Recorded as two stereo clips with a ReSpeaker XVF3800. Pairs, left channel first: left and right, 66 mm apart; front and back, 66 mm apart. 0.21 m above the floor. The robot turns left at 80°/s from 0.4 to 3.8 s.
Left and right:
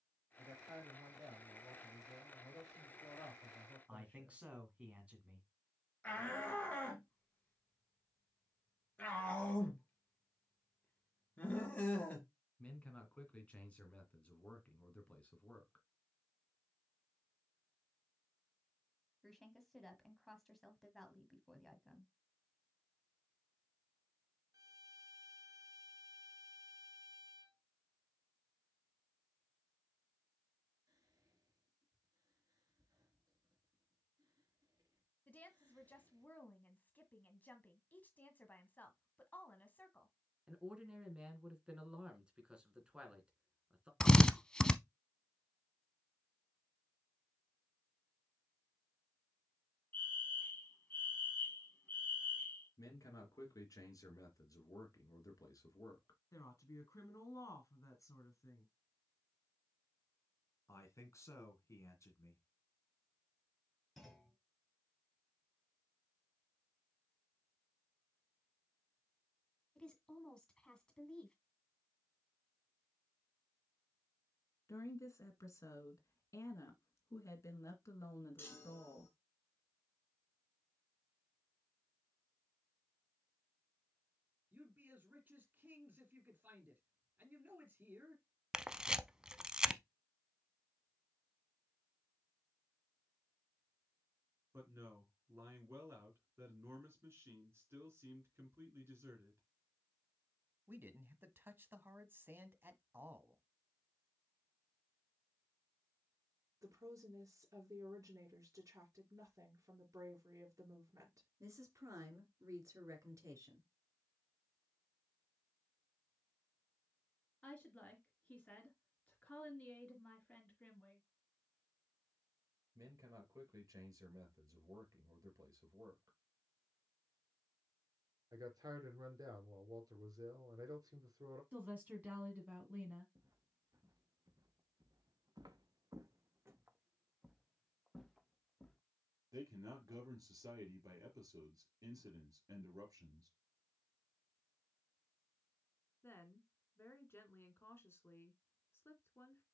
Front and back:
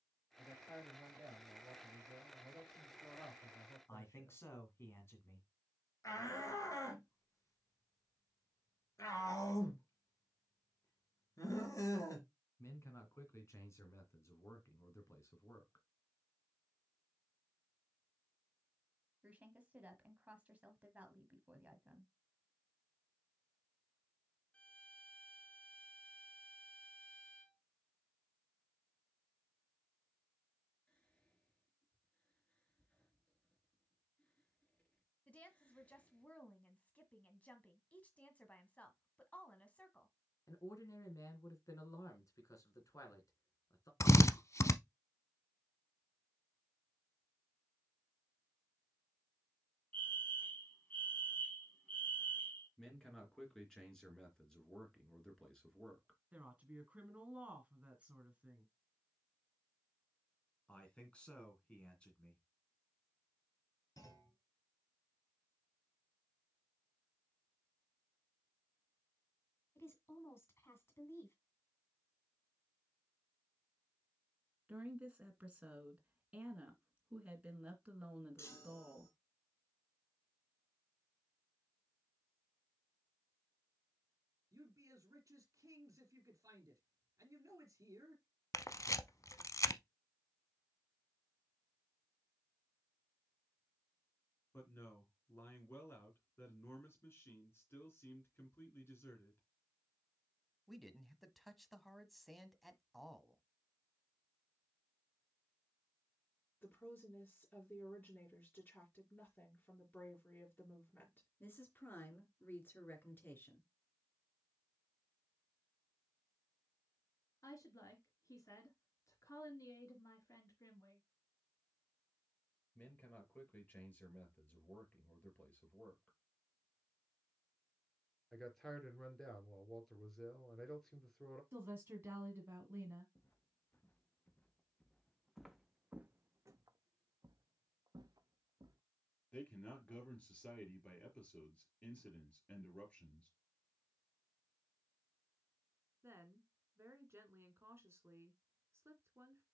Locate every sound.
0.4 s a man speaking: 65° right, 4 m; by 4.4 s 25° left, 4 m
3.9 s a man speaking: 30° right, 2 m
6.0 s a shout: 30° left, 3.5 m
12.6 s a man speaking: 25° left, 2.5 m
19.2 s a woman speaking: 175° left, 1.3 m
24.5 s a violin: 70° right, 1.2 m
30.9 s whispering: 75° right, 3.5 m
35.3 s a woman speaking: 50° left, 1.6 m
40.5 s a man speaking: 15° right, 2.5 m
44.0 s a drill: 15° left, 0.5 m
49.9 s a fire alarm: 50° left, 2.5 m
52.8 s a man speaking: 80° left, 3 m
56.3 s a woman speaking: 110° left, 3 m
60.7 s a man speaking: 70° left, 2.5 m
64.0 s a clunk: straight ahead, 3.5 m
69.8 s a woman speaking: 20° left, 2 m
74.7 s a woman speaking: 110° left, 1.8 m
78.4 s a chime: 40° left, 2 m
84.5 s a man speaking: 150° right, 3.5 m
88.5 s a camera shutter: 15° right, 0.5 m
94.5 s a man speaking: 45° right, 3 m
100.7 s a man speaking: 90° right, 1.2 m
106.6 s a woman speaking: 65° right, 3.5 m
111.4 s a woman speaking: 55° right, 3.5 m
117.4 s a woman speaking: 25° left, 3.5 m
122.8 s a man speaking: 65° right, 3.5 m
128.3 s a man speaking: 85° right, 3 m
131.5 s a woman speaking: 140° right, 1.6 m
133.2 s footsteps: 55° right, 1.8 m; by 138.8 s 170° left, 1.6 m
139.3 s a man speaking: 70° right, 3.5 m
146.0 s a woman speaking: 135° left, 1.8 m